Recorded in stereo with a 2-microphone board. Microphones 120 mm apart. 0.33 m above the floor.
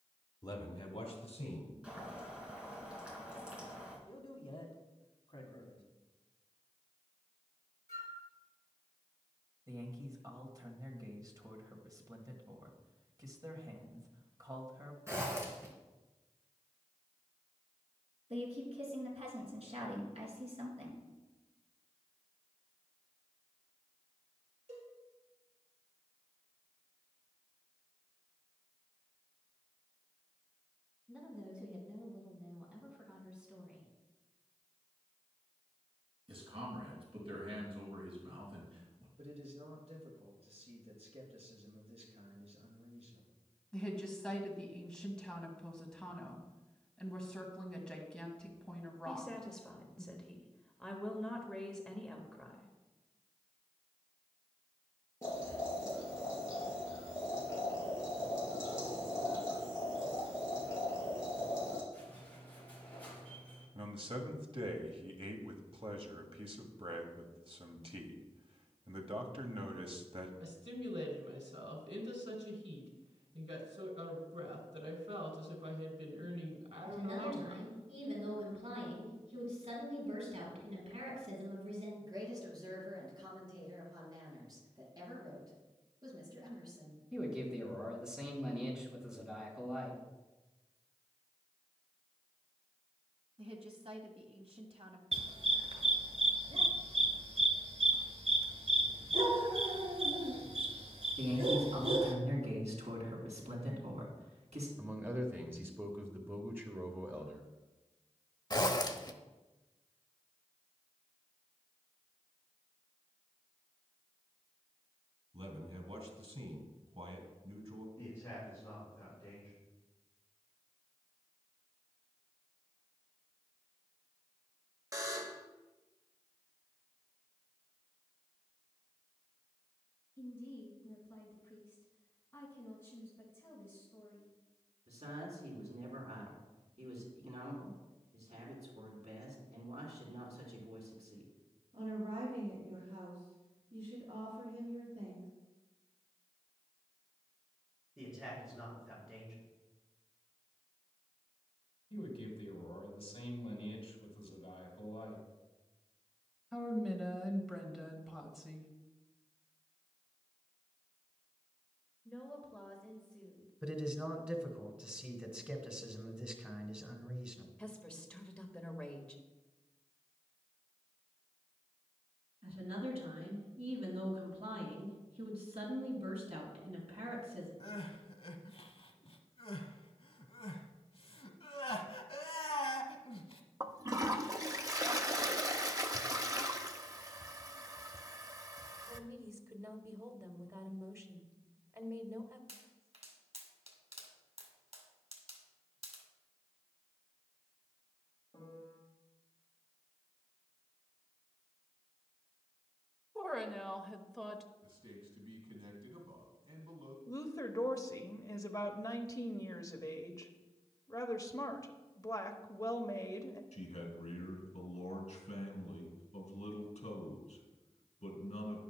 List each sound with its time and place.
0.4 s a man speaking: 35° left (ahead or behind), 1.0 m; by 1.7 s 70° left (ahead or behind), 2.5 m
1.8 s boiling: 10° right (ahead or behind), 3.5 m
4.1 s a man speaking: 50° left (ahead or behind), 2 m
7.9 s a flute: 80° right, 3.5 m
9.7 s a man speaking: 30° right (ahead or behind), 1.8 m
15.1 s a zipper: 25° right (ahead or behind), 2.5 m
18.3 s a woman speaking: 55° right (ahead or behind), 4 m
24.7 s a cowbell: 70° right (ahead or behind), 5 m
31.1 s a woman speaking: 10° right (ahead or behind), 3.5 m
36.3 s a man speaking: 50° right (ahead or behind), 3 m
39.2 s a man speaking: 55° right (ahead or behind), 4 m
43.7 s a woman speaking: 5° left (ahead or behind), 2 m
49.0 s a woman speaking: 5° left (ahead or behind), 1.2 m
55.2 s boiling: 25° left (ahead or behind), 4 m
61.9 s a squeak: 15° left (ahead or behind), 5.5 m
63.8 s a man speaking: 50° right (ahead or behind), 1.5 m
70.4 s a woman speaking: 65° right (ahead or behind), 3 m
76.8 s a woman speaking: 75° right (ahead or behind), 6 m
82.0 s a woman speaking: 35° right (ahead or behind), 5.5 m
87.1 s a man speaking: 5° right (ahead or behind), 3.5 m
93.4 s a woman speaking: 55° right (ahead or behind), 1.6 m
95.1 s a dog barking: 60° right (ahead or behind), 1.9 m
101.2 s a man speaking: 70° right (ahead or behind), 3.5 m
104.8 s a man speaking: 20° right (ahead or behind), 1.0 m
108.5 s a zipper: 35° left (ahead or behind), 0.9 m
115.3 s a man speaking: 60° right (ahead or behind), 2.5 m
118.0 s a man speaking: 20° left (ahead or behind), 4.5 m
124.9 s a buzzer: 30° right (ahead or behind), 1.0 m
130.2 s a woman speaking: 20° left (ahead or behind), 3 m
134.9 s a man speaking: 70° right (ahead or behind), 4 m
141.7 s a woman speaking: 65° right (ahead or behind), 5 m
148.0 s a man speaking: 5° right (ahead or behind), 5.5 m
151.9 s a man speaking: 55° left (ahead or behind), 2.5 m
156.5 s a woman speaking: centre (ahead or behind), 2.0 m
162.1 s a woman speaking: 5° left (ahead or behind), 1.5 m
163.6 s a man speaking: 10° right (ahead or behind), 1.5 m
167.6 s a woman speaking: 10° left (ahead or behind), 1.2 m
172.4 s a woman speaking: 60° right (ahead or behind), 4 m
177.6 s crying: 55° left (ahead or behind), 1.2 m
183.6 s a toilet flushing: 30° right (ahead or behind), 0.7 m
188.9 s a woman speaking: 25° right (ahead or behind), 1.0 m
192.5 s a pop: 60° right (ahead or behind), 2 m
198.3 s a piano: 35° left (ahead or behind), 2 m
203.2 s a woman speaking: centre (ahead or behind), 0.9 m
204.6 s a man speaking: 55° right (ahead or behind), 3 m
207.1 s a woman speaking: 30° left (ahead or behind), 1.0 m
213.5 s a man speaking: 70° left (ahead or behind), 3 m